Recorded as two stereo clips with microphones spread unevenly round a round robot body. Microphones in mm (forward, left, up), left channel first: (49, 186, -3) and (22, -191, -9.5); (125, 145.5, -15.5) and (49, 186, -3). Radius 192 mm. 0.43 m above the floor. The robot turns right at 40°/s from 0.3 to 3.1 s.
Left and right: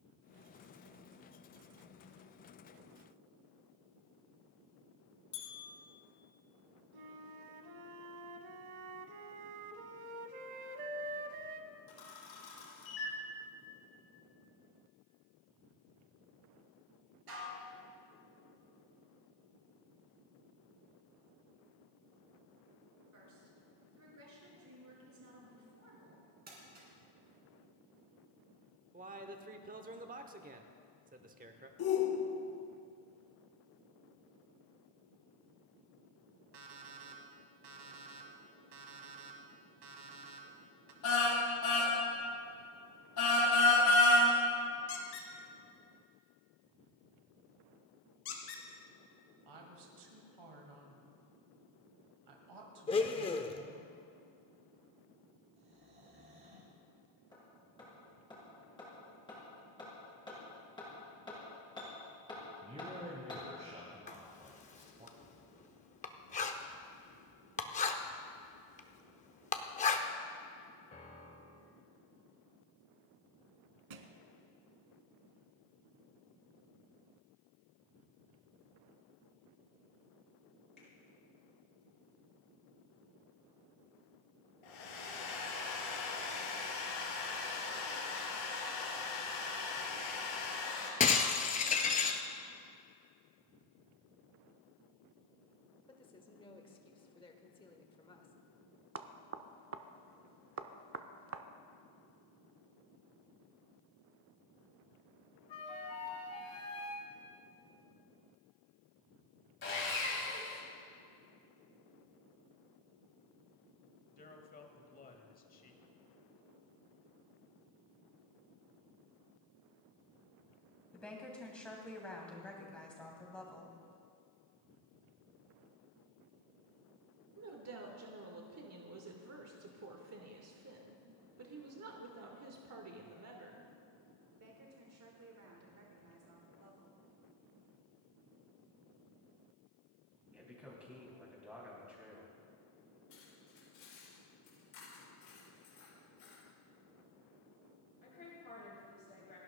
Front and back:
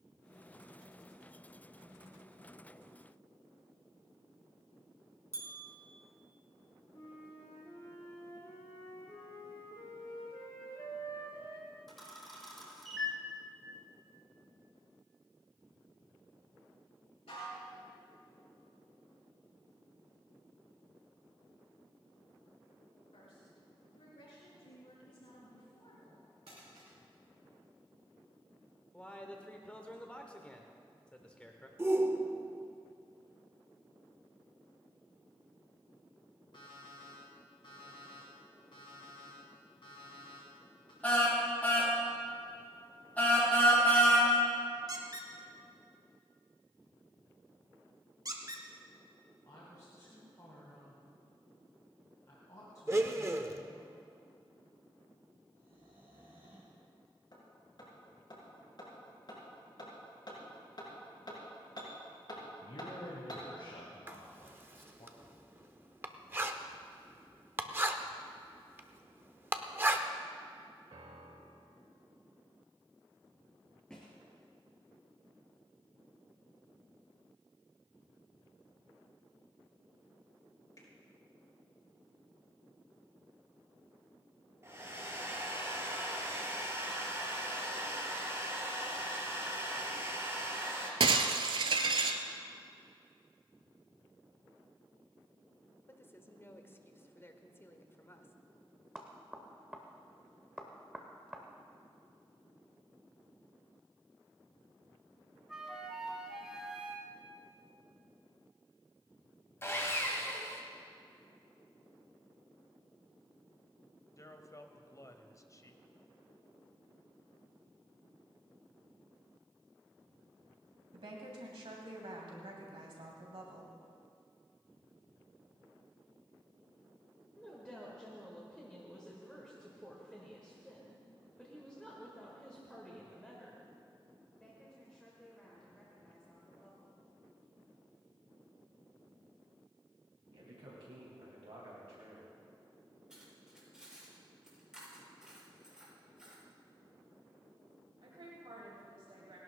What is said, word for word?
Why, the three pills are in the box again, said the Scarecrow. Darrow felt the blood in his cheek. The banker turned sharply around and recognized Arthur Lovell. No doubt general opinion was adverse to poor Phineas Finn, but he was not without his party in the matter. The banker turned sharply around and recognized Arthur Lovell. He had become keen, like a dog on a trail. I crave pardon for this digression.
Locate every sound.
5.3 s a bell: 95° left, 4.5 m
6.9 s a flute: 100° right, 1.0 m
11.9 s a camera shutter: 60° left, 4 m
17.3 s dishes clattering: 60° right, 5.5 m
23.1 s a woman speaking: 50° right, 5.5 m
26.5 s crumpling: 160° right, 3 m
28.9 s a man speaking: 70° right, 0.8 m
31.8 s a shout: 95° left, 1.0 m
36.5 s an alarm clock: 75° right, 1.8 m
41.0 s a car horn: 45° left, 7 m
44.9 s a squeak: 105° left, 2.5 m
49.5 s a woman speaking: 90° right, 2.5 m
52.9 s a blender: 145° left, 0.7 m
55.5 s snoring: 160° right, 6 m
57.3 s hammering: 10° left, 6 m
62.6 s a man speaking: 25° right, 2.5 m
64.1 s writing: 115° left, 0.7 m
70.9 s a piano: 160° left, 1.2 m
73.9 s a thud: 115° right, 1.2 m
80.8 s a finger snap: 25° left, 7 m
84.6 s a hair dryer: 95° left, 3.5 m
91.0 s breaking glass: 155° left, 0.9 m
95.9 s a woman speaking: 15° left, 1.4 m
99.0 s knocking: 125° right, 0.5 m
105.5 s a flute: 70° left, 2.5 m
109.6 s sawing: 30° left, 3.5 m
114.2 s a man speaking: 20° left, 1.7 m
120.9 s a woman speaking: 175° left, 2 m
127.4 s a woman speaking: 105° right, 1.1 m
134.3 s a woman speaking: 105° right, 1.4 m
140.3 s a man speaking: straight behind, 3 m
143.1 s cutlery clinking: 70° left, 6.5 m
148.0 s a woman speaking: 155° left, 2.5 m